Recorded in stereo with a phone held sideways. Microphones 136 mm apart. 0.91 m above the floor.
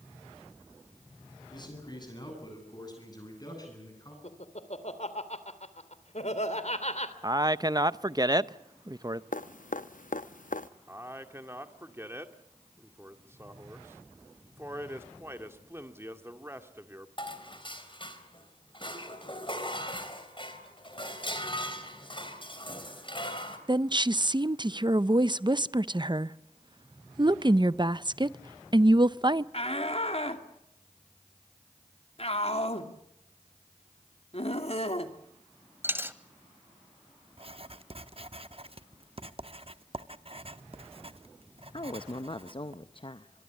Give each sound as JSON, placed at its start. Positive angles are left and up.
{"t": 1.5, "sound": "a man speaking", "side_deg": 35, "distance_m": 8.5}
{"t": 4.2, "sound": "laughter", "side_deg": 55, "distance_m": 3.0}
{"t": 7.2, "sound": "a man speaking", "side_deg": -30, "distance_m": 0.6}
{"t": 9.3, "sound": "dripping", "side_deg": 75, "distance_m": 0.6}
{"t": 10.9, "sound": "a man speaking", "side_deg": -20, "distance_m": 1.9}
{"t": 17.2, "sound": "dishes clattering", "side_deg": 40, "distance_m": 3.0}
{"t": 23.7, "sound": "a woman speaking", "side_deg": -35, "distance_m": 0.5}
{"t": 29.5, "sound": "a shout", "side_deg": 50, "distance_m": 2.5}
{"t": 35.8, "sound": "a dropped coin", "side_deg": -15, "distance_m": 0.9}
{"t": 37.3, "sound": "writing", "side_deg": -45, "distance_m": 0.8}
{"t": 41.7, "sound": "a woman speaking", "side_deg": 40, "distance_m": 0.6}